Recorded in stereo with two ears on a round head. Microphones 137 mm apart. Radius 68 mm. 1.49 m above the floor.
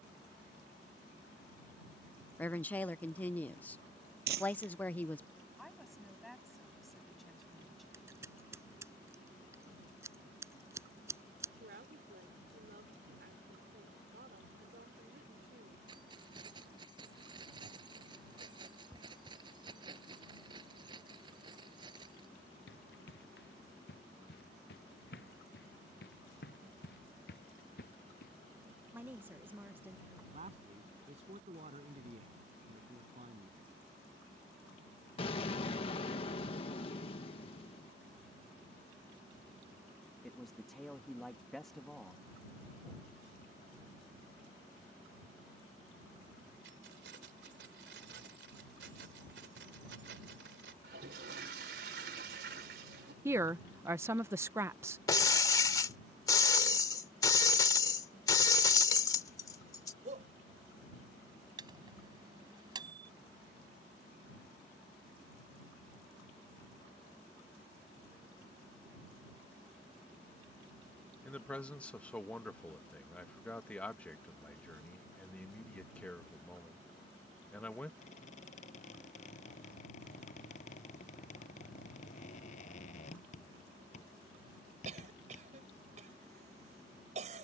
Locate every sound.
2.4 s a woman speaking: 10° left (ahead or behind)
4.3 s crumpling: 70° right (ahead or behind)
5.6 s a woman speaking: centre (ahead or behind)
7.9 s scissors: 20° right (ahead or behind)
11.6 s a woman speaking: 70° right (ahead or behind)
15.9 s keys jangling: 30° right (ahead or behind)
22.7 s running footsteps: 80° left; by 28.3 s 65° left (ahead or behind)
28.9 s a woman speaking: 15° right (ahead or behind)
30.3 s a man speaking: 45° right (ahead or behind)
35.2 s an explosion: 35° left (ahead or behind)
40.2 s a man speaking: centre (ahead or behind)
46.6 s keys jangling: 80° right
50.8 s a toilet flushing: 75° right (ahead or behind)
53.2 s a woman speaking: 15° right (ahead or behind)
55.1 s breaking glass: 25° left (ahead or behind)
60.0 s a shout: 50° right (ahead or behind)
61.6 s a microwave: 30° right (ahead or behind)
71.2 s a man speaking: 10° left (ahead or behind)
78.0 s a squeak: 50° left (ahead or behind)
84.8 s a cough: 50° right (ahead or behind)